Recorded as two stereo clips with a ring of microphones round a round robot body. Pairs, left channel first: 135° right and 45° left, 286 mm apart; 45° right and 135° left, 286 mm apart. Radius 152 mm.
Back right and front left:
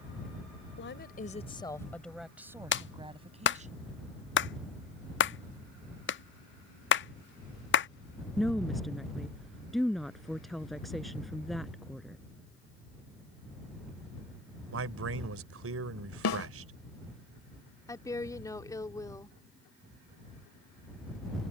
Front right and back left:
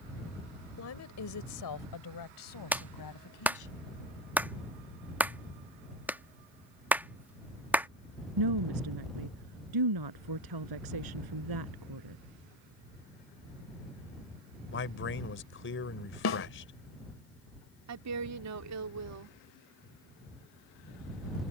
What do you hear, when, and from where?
0.8 s a woman speaking: 85° right; by 3.7 s 20° right
2.7 s a clap: 145° right
8.4 s a woman speaking: 135° left
14.7 s a man speaking: 5° left
16.2 s a snare drum: 90° right
17.9 s a woman speaking: 145° left